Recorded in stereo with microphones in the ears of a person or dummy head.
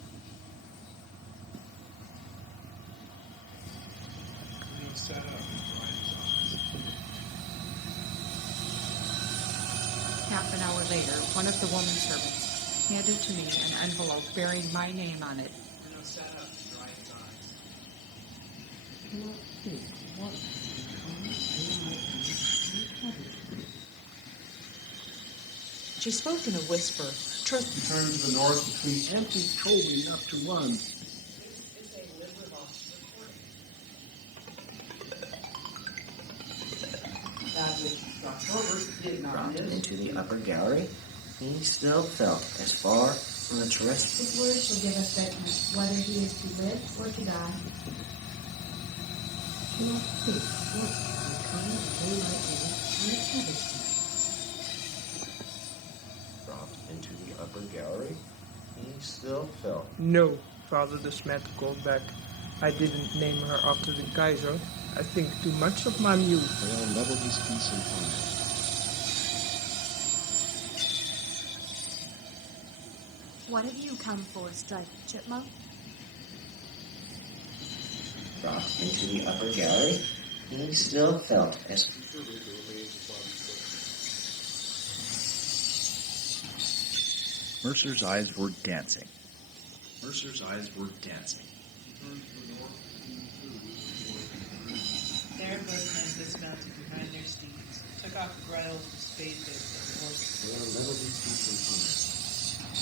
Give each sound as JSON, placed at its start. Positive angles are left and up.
{"t": 4.7, "sound": "a man speaking", "side_deg": -55, "distance_m": 4.0}
{"t": 10.3, "sound": "a woman speaking", "side_deg": -60, "distance_m": 1.1}
{"t": 15.8, "sound": "a man speaking", "side_deg": -80, "distance_m": 6.0}
{"t": 19.0, "sound": "a woman speaking", "side_deg": 20, "distance_m": 2.0}
{"t": 26.0, "sound": "a woman speaking", "side_deg": -5, "distance_m": 1.7}
{"t": 27.7, "sound": "a man speaking", "side_deg": -35, "distance_m": 9.0}
{"t": 29.1, "sound": "a man speaking", "side_deg": -80, "distance_m": 1.7}
{"t": 31.4, "sound": "a woman speaking", "side_deg": -30, "distance_m": 9.5}
{"t": 34.4, "sound": "a ringtone", "side_deg": -30, "distance_m": 2.0}
{"t": 37.5, "sound": "a man speaking", "side_deg": -35, "distance_m": 8.5}
{"t": 39.3, "sound": "a man speaking", "side_deg": -60, "distance_m": 2.5}
{"t": 44.2, "sound": "a woman speaking", "side_deg": -45, "distance_m": 5.5}
{"t": 49.7, "sound": "a woman speaking", "side_deg": -45, "distance_m": 1.5}
{"t": 56.5, "sound": "a man speaking", "side_deg": 10, "distance_m": 2.5}
{"t": 60.0, "sound": "a woman speaking", "side_deg": -45, "distance_m": 0.6}
{"t": 66.6, "sound": "a man speaking", "side_deg": -30, "distance_m": 0.9}
{"t": 73.5, "sound": "a woman speaking", "side_deg": -55, "distance_m": 1.0}
{"t": 78.4, "sound": "a man speaking", "side_deg": -55, "distance_m": 6.5}
{"t": 82.0, "sound": "a man speaking", "side_deg": 20, "distance_m": 3.5}
{"t": 87.6, "sound": "a man speaking", "side_deg": -15, "distance_m": 0.5}
{"t": 90.0, "sound": "a man speaking", "side_deg": -75, "distance_m": 3.5}
{"t": 91.8, "sound": "a man speaking", "side_deg": -50, "distance_m": 5.5}
{"t": 95.4, "sound": "a woman speaking", "side_deg": -60, "distance_m": 7.0}
{"t": 100.4, "sound": "a man speaking", "side_deg": -75, "distance_m": 2.5}